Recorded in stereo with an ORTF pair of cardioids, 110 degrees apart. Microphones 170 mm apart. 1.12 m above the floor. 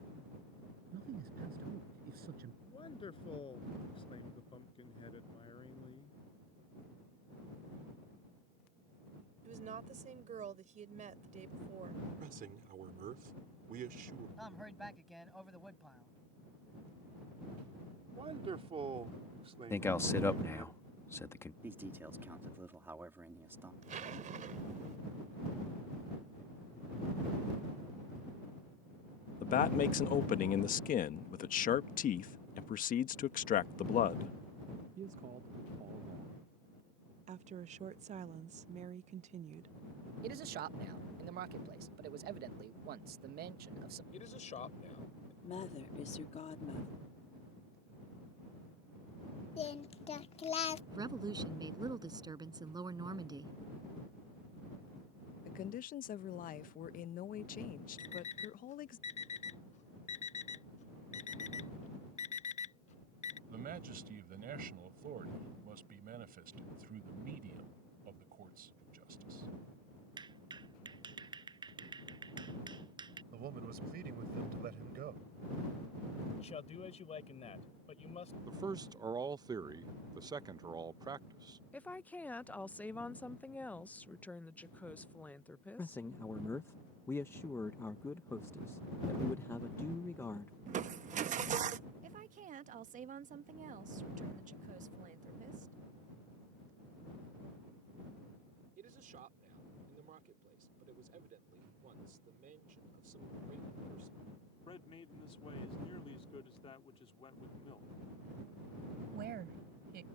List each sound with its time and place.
0.9 s a man speaking: 65° right
2.6 s a man speaking: 30° left
9.4 s a woman speaking: 45° right
12.2 s a man speaking: 60° right
14.4 s a man speaking: straight ahead
18.1 s a man speaking: 35° right
19.7 s a man speaking: 15° left
21.6 s a man speaking: 10° right
23.8 s a zipper: 50° right
29.4 s a man speaking: 55° left
35.0 s a man speaking: 50° right
37.3 s a woman speaking: 45° right
40.2 s a man speaking: 65° right
44.1 s a man speaking: 45° left
45.4 s a woman speaking: 40° left
49.6 s singing: 40° left
50.9 s a woman speaking: 25° right
55.5 s a woman speaking: 55° left
58.0 s an alarm clock: 45° left
63.5 s a man speaking: 60° right
70.2 s a clap: 25° right
73.3 s a man speaking: 65° right
76.4 s a man speaking: 40° left
78.5 s a man speaking: 25° right
81.7 s a woman speaking: 10° left
85.8 s a man speaking: 15° left
90.7 s crushing: 50° right
92.0 s a woman speaking: 50° right
98.8 s a man speaking: 55° right
104.7 s a man speaking: 35° left
109.1 s a woman speaking: 70° right